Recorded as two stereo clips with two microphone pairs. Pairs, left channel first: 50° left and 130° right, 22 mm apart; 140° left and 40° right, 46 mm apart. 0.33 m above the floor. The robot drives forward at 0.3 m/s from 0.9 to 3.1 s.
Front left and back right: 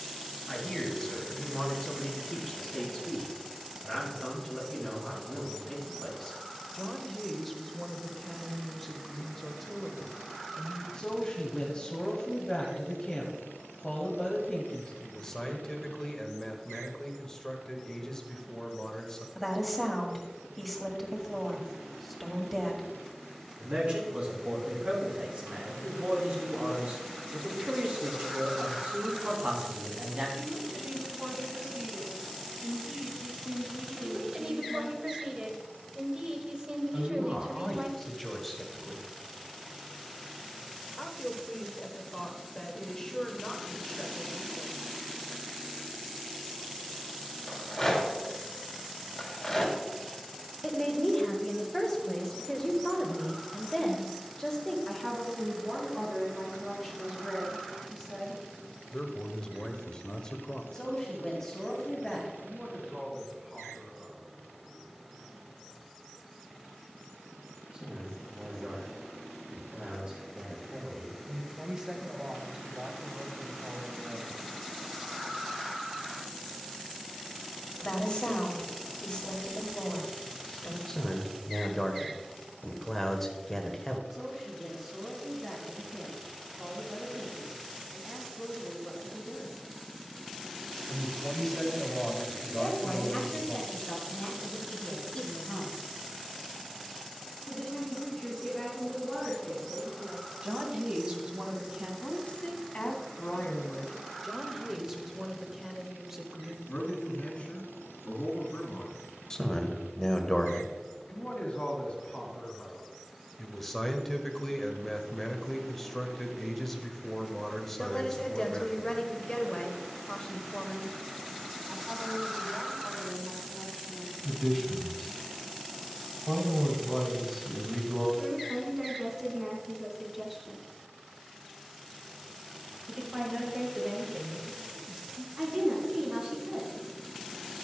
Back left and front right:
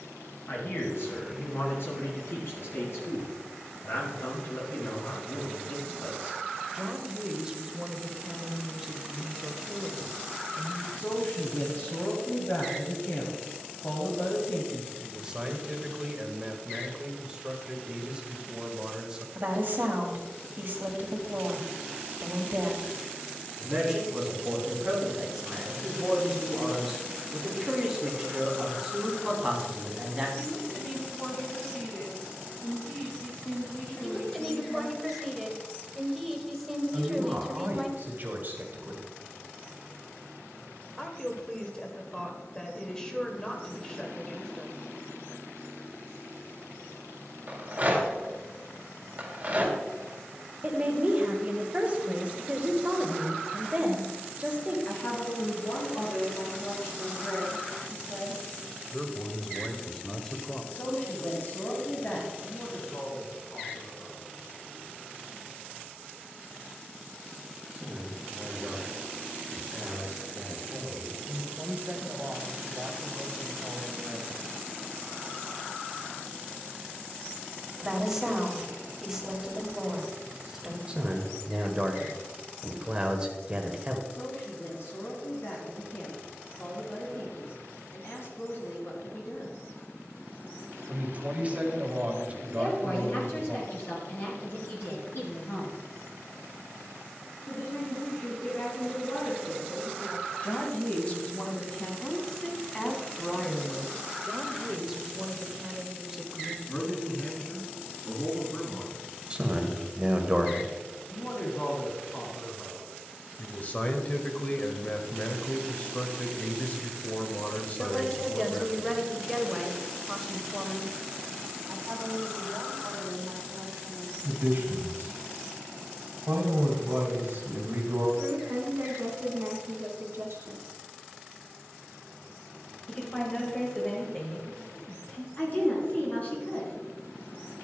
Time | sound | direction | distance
0.5 | a man speaking | 125° left | 3 m
6.7 | a woman speaking | 15° right | 1.2 m
10.9 | a woman speaking | 110° left | 1.7 m
15.0 | a man speaking | 5° left | 1.3 m
19.4 | a woman speaking | 40° right | 1.7 m
23.6 | a man speaking | 120° right | 3 m
30.4 | a woman speaking | 160° right | 3 m
34.0 | a woman speaking | 130° right | 1.4 m
36.9 | a woman speaking | 30° right | 2.0 m
41.0 | a woman speaking | 90° left | 1.4 m
47.5 | a rattle | 15° right | 1.9 m
50.6 | a woman speaking | 25° right | 1.1 m
54.9 | a woman speaking | 150° left | 4 m
58.9 | a man speaking | 70° left | 1.0 m
60.7 | a woman speaking | 120° left | 2.5 m
62.4 | a man speaking | 155° left | 3.5 m
67.7 | a man speaking | 85° right | 3 m
71.2 | a man speaking | 80° right | 2 m
77.8 | a woman speaking | 35° left | 1.7 m
80.9 | a man speaking | 15° right | 1.0 m
84.1 | a woman speaking | 155° left | 3.5 m
90.9 | a man speaking | 20° right | 1.8 m
92.6 | a woman speaking | 115° left | 3.5 m
97.5 | a woman speaking | 135° left | 4.5 m
100.4 | a woman speaking | 165° right | 2 m
102.0 | a woman speaking | 65° left | 3 m
104.2 | a woman speaking | 90° right | 1.2 m
106.7 | a man speaking | 75° left | 4.5 m
109.3 | a man speaking | 5° left | 1.1 m
111.1 | a man speaking | 85° left | 3 m
113.4 | a man speaking | 130° left | 1.2 m
117.8 | a woman speaking | 50° left | 1.4 m
121.7 | a woman speaking | 55° right | 2.5 m
124.2 | a man speaking | 40° right | 2 m
128.2 | a woman speaking | 50° right | 2.5 m
132.9 | a woman speaking | 155° right | 1.8 m
135.4 | a woman speaking | 170° right | 3.5 m